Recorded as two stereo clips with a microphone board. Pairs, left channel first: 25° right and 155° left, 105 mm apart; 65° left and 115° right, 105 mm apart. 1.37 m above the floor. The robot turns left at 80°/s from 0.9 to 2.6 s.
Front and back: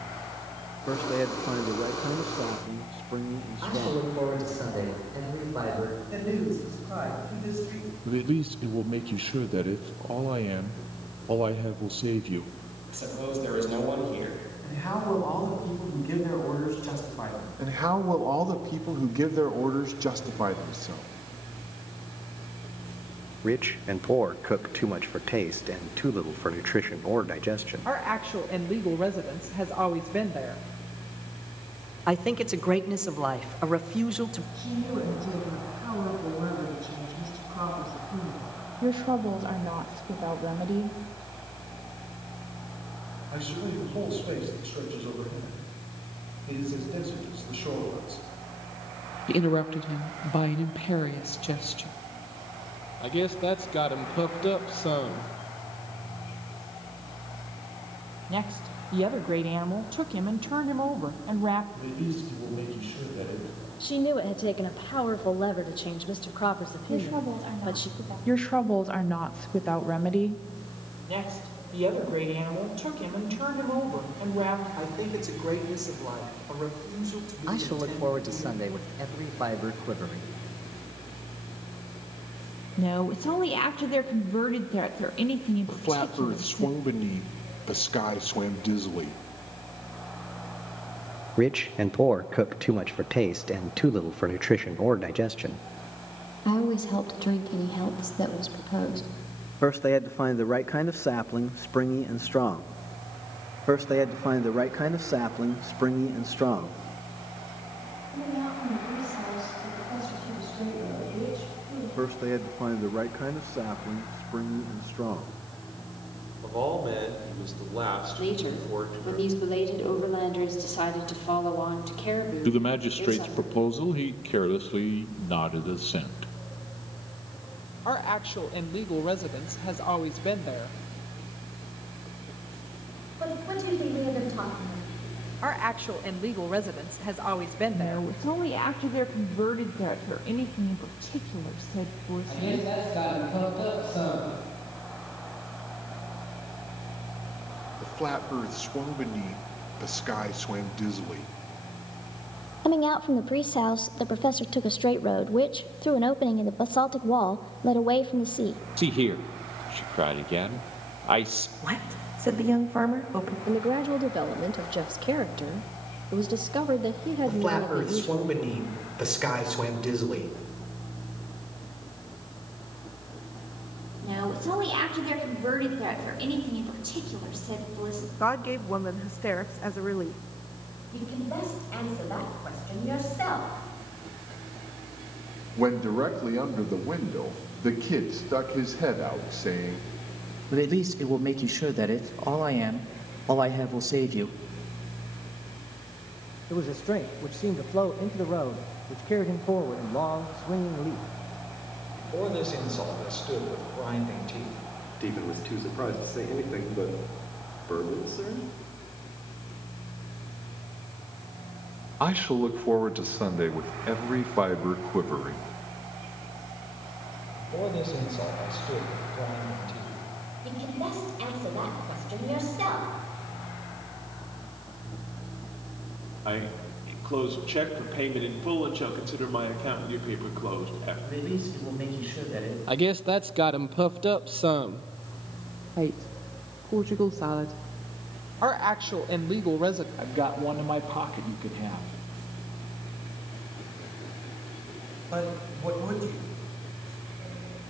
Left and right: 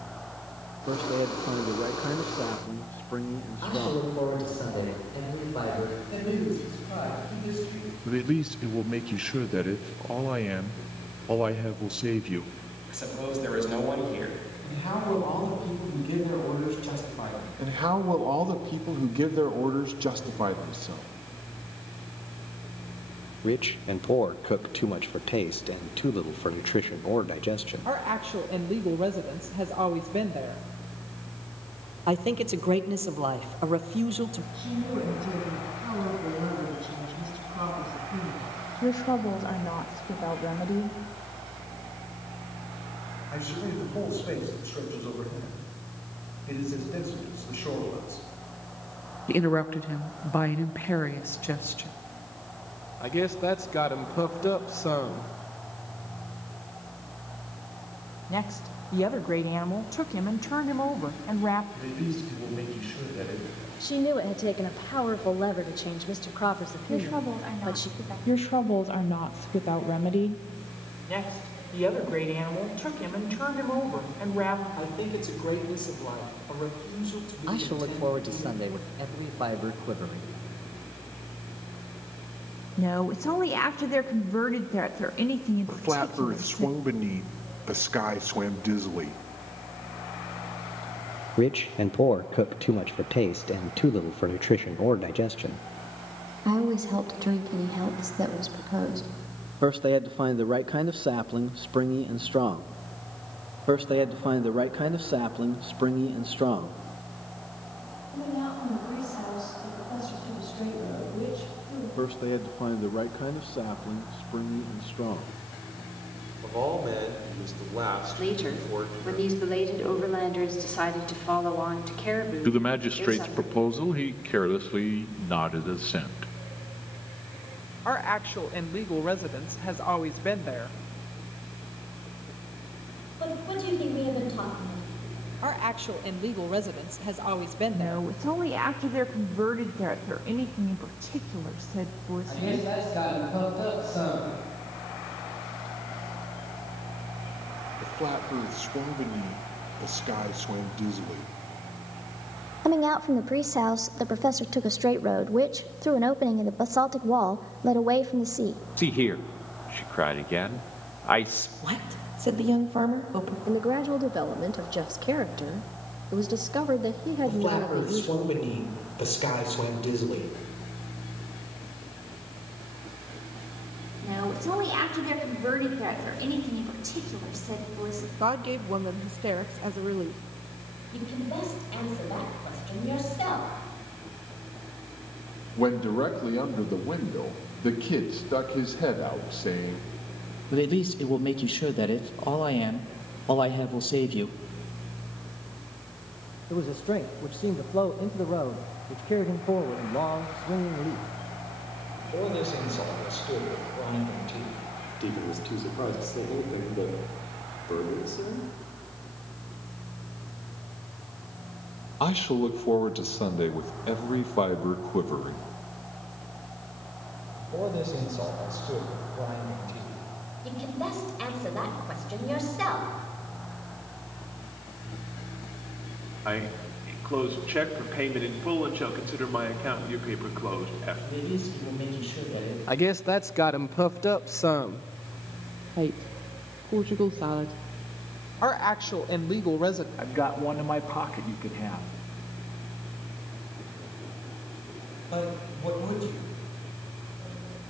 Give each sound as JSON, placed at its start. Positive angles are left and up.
{"t": 0.9, "sound": "a man speaking", "azimuth_deg": -85, "distance_m": 1.0}
{"t": 3.6, "sound": "a man speaking", "azimuth_deg": 105, "distance_m": 6.0}
{"t": 6.1, "sound": "a woman speaking", "azimuth_deg": 95, "distance_m": 7.5}
{"t": 8.1, "sound": "a man speaking", "azimuth_deg": 165, "distance_m": 0.9}
{"t": 12.9, "sound": "a man speaking", "azimuth_deg": 165, "distance_m": 7.5}
{"t": 14.6, "sound": "a man speaking", "azimuth_deg": 45, "distance_m": 9.5}
{"t": 17.6, "sound": "a man speaking", "azimuth_deg": -150, "distance_m": 1.9}
{"t": 23.4, "sound": "a man speaking", "azimuth_deg": 90, "distance_m": 0.8}
{"t": 27.9, "sound": "a woman speaking", "azimuth_deg": -130, "distance_m": 1.1}
{"t": 32.1, "sound": "a man speaking", "azimuth_deg": -120, "distance_m": 1.4}
{"t": 34.5, "sound": "a woman speaking", "azimuth_deg": -145, "distance_m": 9.5}
{"t": 38.8, "sound": "a woman speaking", "azimuth_deg": 120, "distance_m": 2.5}
{"t": 43.3, "sound": "a man speaking", "azimuth_deg": 135, "distance_m": 6.5}
{"t": 49.3, "sound": "a woman speaking", "azimuth_deg": 0, "distance_m": 0.9}
{"t": 53.0, "sound": "a man speaking", "azimuth_deg": 5, "distance_m": 1.4}
{"t": 58.3, "sound": "a woman speaking", "azimuth_deg": 125, "distance_m": 1.2}
{"t": 61.7, "sound": "a man speaking", "azimuth_deg": 150, "distance_m": 5.5}
{"t": 63.8, "sound": "a woman speaking", "azimuth_deg": 15, "distance_m": 1.6}
{"t": 66.9, "sound": "a woman speaking", "azimuth_deg": 165, "distance_m": 3.0}
{"t": 68.3, "sound": "a woman speaking", "azimuth_deg": 60, "distance_m": 1.4}
{"t": 71.1, "sound": "a woman speaking", "azimuth_deg": 140, "distance_m": 5.0}
{"t": 74.8, "sound": "a man speaking", "azimuth_deg": 105, "distance_m": 5.0}
{"t": 77.5, "sound": "a man speaking", "azimuth_deg": -150, "distance_m": 1.6}
{"t": 82.8, "sound": "a woman speaking", "azimuth_deg": 5, "distance_m": 0.8}
{"t": 85.7, "sound": "a man speaking", "azimuth_deg": -45, "distance_m": 1.3}
{"t": 91.4, "sound": "a man speaking", "azimuth_deg": 75, "distance_m": 0.6}
{"t": 96.5, "sound": "a woman speaking", "azimuth_deg": -65, "distance_m": 3.0}
{"t": 99.6, "sound": "a man speaking", "azimuth_deg": -85, "distance_m": 0.7}
{"t": 103.7, "sound": "a man speaking", "azimuth_deg": -145, "distance_m": 1.1}
{"t": 108.1, "sound": "a woman speaking", "azimuth_deg": 110, "distance_m": 9.5}
{"t": 112.0, "sound": "a man speaking", "azimuth_deg": 95, "distance_m": 0.9}
{"t": 116.4, "sound": "a man speaking", "azimuth_deg": -165, "distance_m": 4.5}
{"t": 118.2, "sound": "a woman speaking", "azimuth_deg": -10, "distance_m": 4.0}
{"t": 122.5, "sound": "a man speaking", "azimuth_deg": -10, "distance_m": 1.2}
{"t": 127.8, "sound": "a woman speaking", "azimuth_deg": -5, "distance_m": 0.9}
{"t": 133.2, "sound": "a woman speaking", "azimuth_deg": 100, "distance_m": 6.5}
{"t": 135.4, "sound": "a woman speaking", "azimuth_deg": -130, "distance_m": 1.2}
{"t": 137.7, "sound": "a woman speaking", "azimuth_deg": -50, "distance_m": 0.9}
{"t": 142.3, "sound": "a man speaking", "azimuth_deg": 10, "distance_m": 7.5}
{"t": 147.8, "sound": "a man speaking", "azimuth_deg": -110, "distance_m": 1.8}
{"t": 152.7, "sound": "a woman speaking", "azimuth_deg": -60, "distance_m": 0.9}
{"t": 158.8, "sound": "a man speaking", "azimuth_deg": 140, "distance_m": 1.1}
{"t": 161.6, "sound": "a woman speaking", "azimuth_deg": -135, "distance_m": 2.5}
{"t": 163.5, "sound": "a woman speaking", "azimuth_deg": -160, "distance_m": 1.4}
{"t": 167.3, "sound": "a man speaking", "azimuth_deg": 75, "distance_m": 5.0}
{"t": 174.0, "sound": "a woman speaking", "azimuth_deg": -170, "distance_m": 4.0}
{"t": 178.2, "sound": "a woman speaking", "azimuth_deg": -90, "distance_m": 0.7}
{"t": 180.9, "sound": "a woman speaking", "azimuth_deg": 45, "distance_m": 8.0}
{"t": 185.6, "sound": "a man speaking", "azimuth_deg": 105, "distance_m": 2.0}
{"t": 190.5, "sound": "a man speaking", "azimuth_deg": 100, "distance_m": 1.4}
{"t": 196.5, "sound": "a man speaking", "azimuth_deg": 30, "distance_m": 1.0}
{"t": 201.9, "sound": "a man speaking", "azimuth_deg": 60, "distance_m": 5.5}
{"t": 205.0, "sound": "a man speaking", "azimuth_deg": 50, "distance_m": 4.5}
{"t": 212.0, "sound": "a man speaking", "azimuth_deg": 85, "distance_m": 1.7}
{"t": 217.3, "sound": "a man speaking", "azimuth_deg": -50, "distance_m": 4.5}
{"t": 220.4, "sound": "a woman speaking", "azimuth_deg": 155, "distance_m": 7.5}
{"t": 226.2, "sound": "a man speaking", "azimuth_deg": 175, "distance_m": 3.5}
{"t": 231.1, "sound": "a man speaking", "azimuth_deg": 80, "distance_m": 7.0}
{"t": 232.7, "sound": "a man speaking", "azimuth_deg": 130, "distance_m": 0.5}
{"t": 235.8, "sound": "a woman speaking", "azimuth_deg": -145, "distance_m": 0.6}
{"t": 238.4, "sound": "a woman speaking", "azimuth_deg": 115, "distance_m": 1.0}
{"t": 240.0, "sound": "a man speaking", "azimuth_deg": 130, "distance_m": 2.5}
{"t": 245.1, "sound": "a man speaking", "azimuth_deg": 90, "distance_m": 6.5}